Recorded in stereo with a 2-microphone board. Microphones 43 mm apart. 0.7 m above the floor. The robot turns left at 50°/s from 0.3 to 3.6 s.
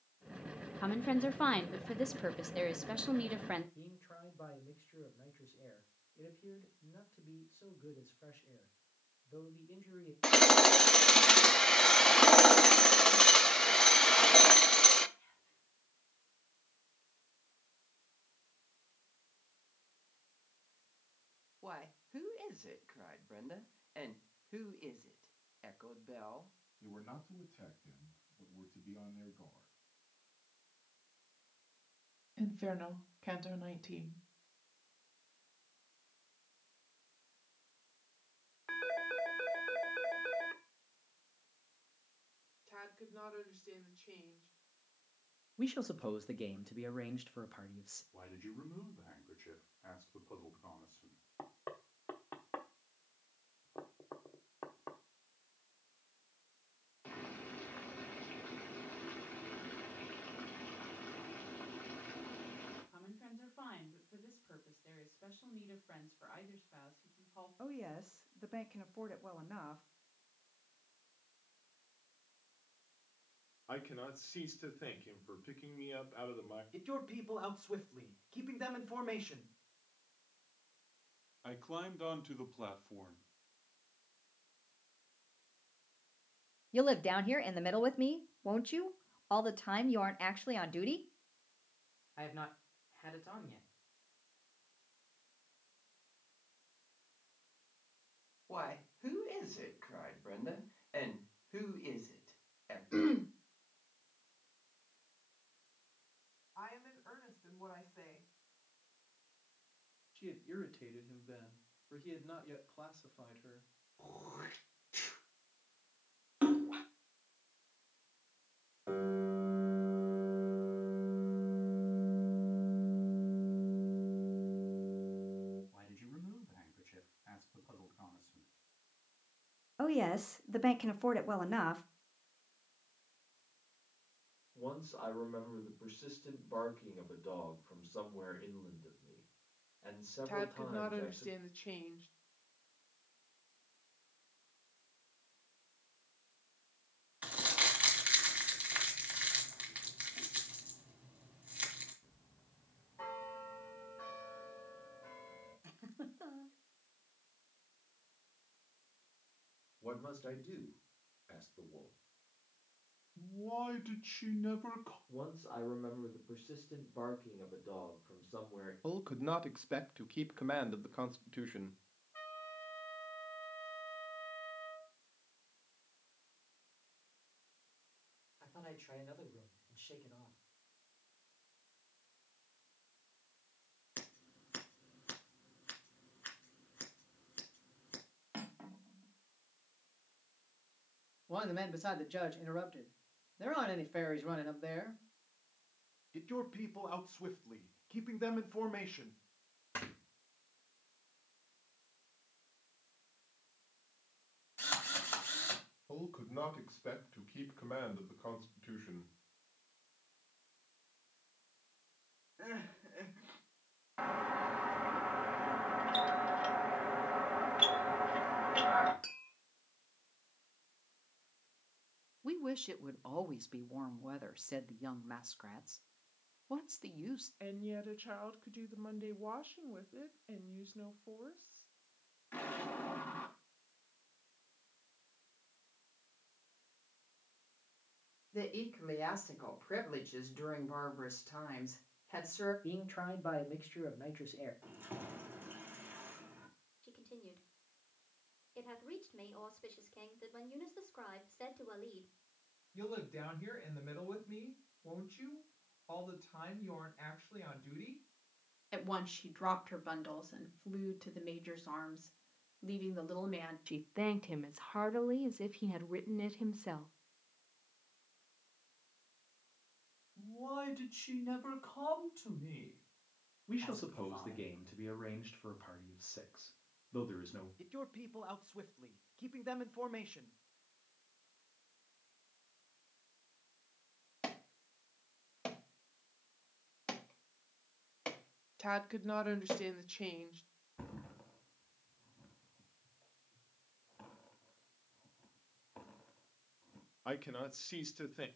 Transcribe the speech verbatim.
Common friends are fine, but for this purpose there is special need of friends. Being tried by a mixture of nitrous air, it appeared not to be so good as fresh air, though the injury Why, who is it? Cried Brenda. And who is it? Echoed Belle. They were not to attack them, but were to be on their guard. Inferno, Canto nineteen. Tad could not understand the change. We shall suppose the game to be arranged for a party of six. Why did you remove the handkerchief? Asked the puzzled Coniston. Common friends are fine, but for this purpose there is special need of friends for either spouse who can call. Oh yes, the bank can afford it well enough. I cannot cease to thank him for picking me up out of the mire. Get your people out swiftly, keeping them in formation. I climbed onto the platform. You'll live down here in the middle with me, won't you? All the time you aren't actually on duty? I have not had it on yet. Why, who is it? Cried Brenda. And who is it? I am in earnest in what I say. She had irritated him then, for he had not yet classified her. Why did you remove the handkerchief? Asked the puzzled Coniston. Oh yes, the bank can afford it well enough. Once I remember the persistent barking of a dog from somewhere inland of me, and several Tad times could not understand I... the change. What must I do? Asked the wolf. Why did she never come? Once I remember the persistent barking of a dog from somewhere. Hull could not expect to keep command of the Constitution. I thought I'd try another room and shake it off. One of the men beside the judge interrupted. There aren't any fairies running up there. Get your people out swiftly, keeping them in formation. Hull could not expect to keep command of the Constitution. We wish it would always be warm weather, said the young muskrats. What's the use? And yet a child could do the Monday washing with it and use no force. The ecclesiastical privileges during barbarous times had served. Being tried by a mixture of nitrous air. She continued. It hath reached me, O auspicious king, that when Yunus the scribe said to Walid, You'll live down here in the middle with me, won't you? All the time you aren't actually on duty? At once she dropped her bundles and flew to the major's arms, leaving the little man. She thanked him as heartily as if he had written it himself. Why did she never come to me? We shall suppose the game to be arranged for a party of six, though there is no... Get your people out swiftly, keeping them in formation. Tad could not understand the change. I cannot cease to think.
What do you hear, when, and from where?
0.8 s a woman speaking: 75° left, 0.7 m; by 3.6 s 65° right, 0.7 m
3.8 s a man speaking: 75° left (ahead or behind), 2 m
10.2 s hammering: 15° left (ahead or behind), 0.5 m
15.2 s whispering: 65° left (ahead or behind), 3.5 m
21.6 s a woman speaking: 25° right (ahead or behind), 0.9 m
26.8 s a man speaking: 80° left, 3.5 m
32.4 s a woman speaking: 10° right (ahead or behind), 1.0 m
38.7 s a phone ringing: 10° left (ahead or behind), 1.0 m
42.7 s a woman speaking: 10° right (ahead or behind), 3 m
45.6 s a man speaking: centre (ahead or behind), 0.5 m
48.1 s a man speaking: 65° left (ahead or behind), 1.9 m
51.4 s knocking: 75° left (ahead or behind), 1.0 m
57.0 s boiling: 45° left (ahead or behind), 2 m
62.9 s a woman speaking: 60° left (ahead or behind), 2.5 m
67.6 s a woman speaking: 15° right (ahead or behind), 0.7 m
73.7 s a man speaking: 70° left (ahead or behind), 1.6 m
76.7 s a man speaking: 20° right (ahead or behind), 2.0 m
81.4 s a man speaking: 15° right (ahead or behind), 1.0 m
86.7 s a woman speaking: 30° left (ahead or behind), 0.5 m
92.2 s a man speaking: 65° left (ahead or behind), 2 m
98.5 s a woman speaking: 65° left (ahead or behind), 3 m
102.9 s throat clearing: 30° left (ahead or behind), 1.7 m
106.5 s a woman speaking: 65° left (ahead or behind), 4 m
110.2 s a man speaking: 20° left (ahead or behind), 1.6 m
114.0 s throat clearing: 60° left (ahead or behind), 1.2 m
116.4 s a splash: 35° right (ahead or behind), 1.0 m
118.9 s a piano: 60° right (ahead or behind), 2.0 m
125.7 s a man speaking: 70° left (ahead or behind), 4 m
129.8 s a woman speaking: 5° right (ahead or behind), 0.6 m
134.6 s a man speaking: 65° left (ahead or behind), 3 m
140.2 s a woman speaking: 40° left (ahead or behind), 1.0 m
147.2 s crumpling: 30° right (ahead or behind), 2 m
152.0 s a bell: 80° left, 3 m
155.6 s a giggle: 85° right, 0.7 m
159.8 s a man speaking: 60° left (ahead or behind), 2 m
163.2 s a man speaking: 45° left (ahead or behind), 1.0 m
165.1 s a man speaking: 45° left (ahead or behind), 1.8 m
168.8 s a man speaking: 30° right (ahead or behind), 0.6 m
172.1 s a trumpet: 65° left (ahead or behind), 1.4 m
178.4 s a man speaking: 70° left (ahead or behind), 3 m
184.0 s scissors: 50° left (ahead or behind), 1.8 m
188.3 s cutlery clinking: 50° right (ahead or behind), 0.8 m
191.3 s a man speaking: 10° right (ahead or behind), 1.2 m
196.1 s a man speaking: 25° left (ahead or behind), 1.1 m
199.8 s snoring: 55° left (ahead or behind), 3 m
204.6 s a drill: 60° left (ahead or behind), 3 m
205.9 s a man speaking: 55° left (ahead or behind), 3.5 m
212.4 s crying: 45° right (ahead or behind), 1.5 m
214.0 s a doorbell: 25° right (ahead or behind), 1.5 m
219.0 s tapping: 25° left (ahead or behind), 1.6 m
222.2 s a woman speaking: 20° right (ahead or behind), 0.6 m
227.4 s a woman speaking: 45° right (ahead or behind), 0.7 m
232.3 s an explosion: 55° left (ahead or behind), 2 m
238.3 s a woman speaking: 70° left (ahead or behind), 2 m
242.6 s a man speaking: 60° left (ahead or behind), 1.5 m
244.6 s keys jangling: 55° right (ahead or behind), 1.2 m
246.8 s a woman speaking: 35° left (ahead or behind), 1.8 m
252.7 s a woman speaking: 80° left, 3.5 m
258.7 s a woman speaking: 15° left (ahead or behind), 1.3 m
263.7 s a woman speaking: 25° right (ahead or behind), 0.5 m
270.2 s a man speaking: 75° left (ahead or behind), 3.5 m
273.5 s a man speaking: 35° left (ahead or behind), 1.4 m
277.6 s a man speaking: 25° right (ahead or behind), 0.7 m
284.2 s an alarm: 25° left (ahead or behind), 1.3 m
288.6 s a woman speaking: 20° right (ahead or behind), 0.7 m
290.8 s a thud: 30° left (ahead or behind), 1.3 m
297.1 s a man speaking: 10° left (ahead or behind), 0.7 m